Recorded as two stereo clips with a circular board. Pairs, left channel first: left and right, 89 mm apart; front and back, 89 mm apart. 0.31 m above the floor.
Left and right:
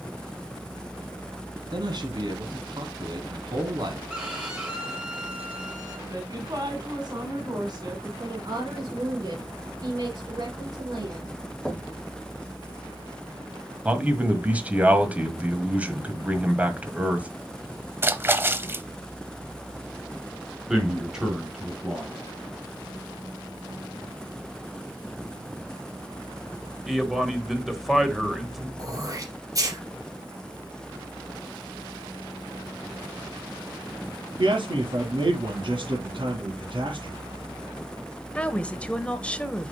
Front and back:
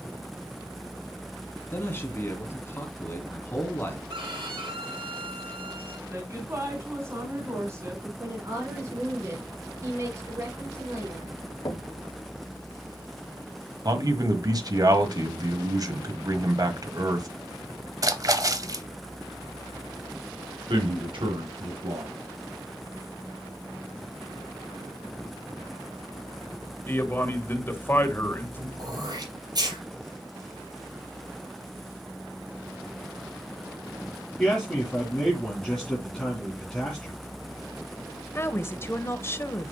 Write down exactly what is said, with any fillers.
Then I should be able to talk to it my whole life. Said goodbye to us on her doorstep. When Otter is wounded, he makes directly to land. Not even the bestiality of the illusion could bring him back to Earth. Then we returned to the fly. Eabani then defied her into He asked me if I'd made one just at the time of the catastrophe. How is it you are not sure of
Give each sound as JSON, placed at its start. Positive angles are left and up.
{"t": 1.7, "sound": "a man speaking", "azimuth_deg": -60, "distance_m": 2.5}
{"t": 4.1, "sound": "a violin", "azimuth_deg": -170, "distance_m": 3.5}
{"t": 6.1, "sound": "a woman speaking", "azimuth_deg": -125, "distance_m": 3.5}
{"t": 8.2, "sound": "a woman speaking", "azimuth_deg": -135, "distance_m": 3.5}
{"t": 11.7, "sound": "knocking", "azimuth_deg": 5, "distance_m": 1.3}
{"t": 13.8, "sound": "a man speaking", "azimuth_deg": -160, "distance_m": 1.7}
{"t": 18.0, "sound": "a splash", "azimuth_deg": -150, "distance_m": 0.8}
{"t": 20.7, "sound": "a man speaking", "azimuth_deg": -175, "distance_m": 4.5}
{"t": 26.9, "sound": "a man speaking", "azimuth_deg": -10, "distance_m": 1.5}
{"t": 28.8, "sound": "throat clearing", "azimuth_deg": -140, "distance_m": 5.0}
{"t": 34.4, "sound": "a man speaking", "azimuth_deg": -80, "distance_m": 3.0}
{"t": 38.4, "sound": "a woman speaking", "azimuth_deg": 25, "distance_m": 0.9}